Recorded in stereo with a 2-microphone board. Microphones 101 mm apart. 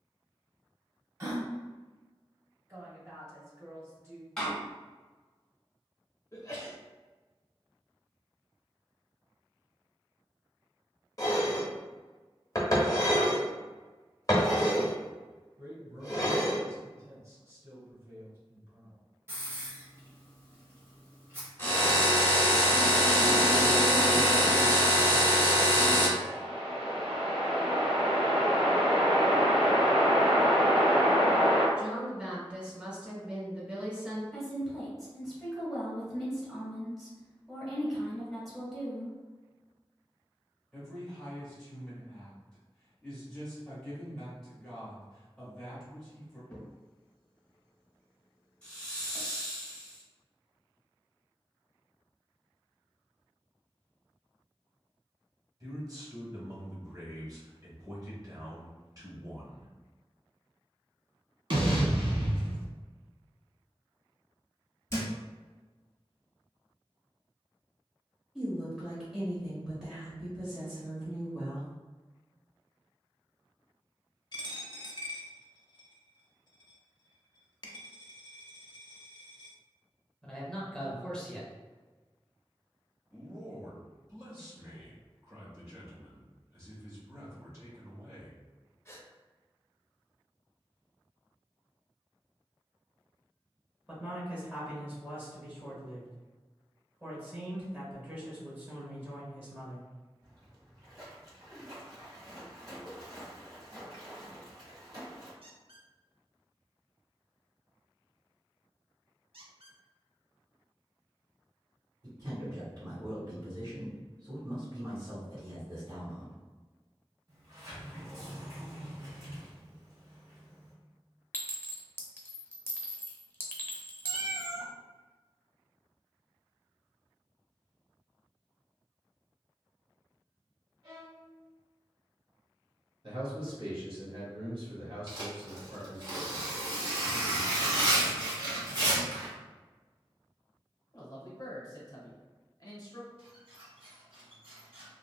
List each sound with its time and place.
1.2 s a gasp: 30° right (ahead or behind), 0.6 m
2.7 s a woman speaking: 30° right (ahead or behind), 1.2 m
4.4 s a door slam: 5° left (ahead or behind), 1.1 m
6.3 s a sneeze: 30° left (ahead or behind), 0.9 m
11.2 s dishes clattering: 35° left (ahead or behind), 0.7 m
15.6 s a man speaking: 35° right (ahead or behind), 1.9 m
19.3 s a hiss: 25° right (ahead or behind), 1.2 m
21.6 s a drill: 20° left (ahead or behind), 1.2 m
26.2 s a whoosh: 70° right (ahead or behind), 1.5 m
31.8 s a woman speaking: 10° right (ahead or behind), 1.2 m
34.3 s a woman speaking: centre (ahead or behind), 1.4 m
40.7 s a man speaking: 5° left (ahead or behind), 1.5 m
46.5 s a crack: 15° left (ahead or behind), 1.2 m
48.6 s a hiss: 15° left (ahead or behind), 1.3 m
55.6 s a man speaking: 35° right (ahead or behind), 1.3 m
61.5 s an explosion: 60° right (ahead or behind), 0.8 m
64.9 s a thud: 25° left (ahead or behind), 1.0 m
68.3 s a woman speaking: 5° right (ahead or behind), 0.9 m
74.3 s a dropped coin: 45° left (ahead or behind), 0.5 m
80.2 s a man speaking: 5° left (ahead or behind), 0.9 m
83.1 s a man speaking: 25° right (ahead or behind), 1.6 m
88.8 s a gasp: 25° left (ahead or behind), 0.6 m
93.9 s a man speaking: 20° right (ahead or behind), 1.3 m
100.2 s a splash: 40° right (ahead or behind), 1.9 m
105.4 s a squeak: 65° right (ahead or behind), 0.5 m
112.0 s a man speaking: 45° right (ahead or behind), 1.7 m
117.3 s a sliding door: 40° right (ahead or behind), 1.1 m
121.3 s a clink: 20° left (ahead or behind), 0.6 m
124.0 s a cat meowing: 55° right (ahead or behind), 0.6 m
130.8 s a violin: 45° right (ahead or behind), 0.9 m
133.0 s a man speaking: 55° right (ahead or behind), 1.9 m
135.1 s tearing paper: 40° right (ahead or behind), 1.3 m
140.9 s a man speaking: 35° left (ahead or behind), 1.2 m
143.2 s a squeak: 70° right (ahead or behind), 1.5 m